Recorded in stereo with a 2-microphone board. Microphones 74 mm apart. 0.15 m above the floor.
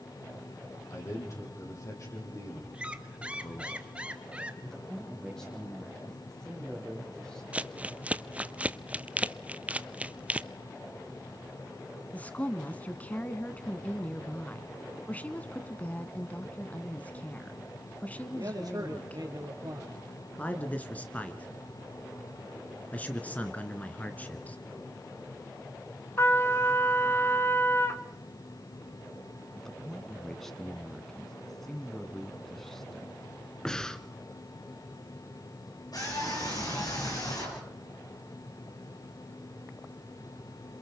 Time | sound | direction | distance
0.9 | a man speaking | 45° left (ahead or behind) | 5.5 m
2.7 | a squeak | 15° right (ahead or behind) | 1.2 m
4.6 | a man speaking | 5° left (ahead or behind) | 8.5 m
7.5 | crumpling | 20° right (ahead or behind) | 0.5 m
12.1 | a woman speaking | 20° left (ahead or behind) | 1.4 m
18.3 | a man speaking | 60° right (ahead or behind) | 3.5 m
20.4 | a man speaking | 20° left (ahead or behind) | 2 m
26.2 | a trumpet | 35° left (ahead or behind) | 1.5 m
29.6 | a man speaking | 5° left (ahead or behind) | 1.5 m
33.6 | breathing | 10° left (ahead or behind) | 1.1 m
35.9 | a scream | 60° left (ahead or behind) | 9.5 m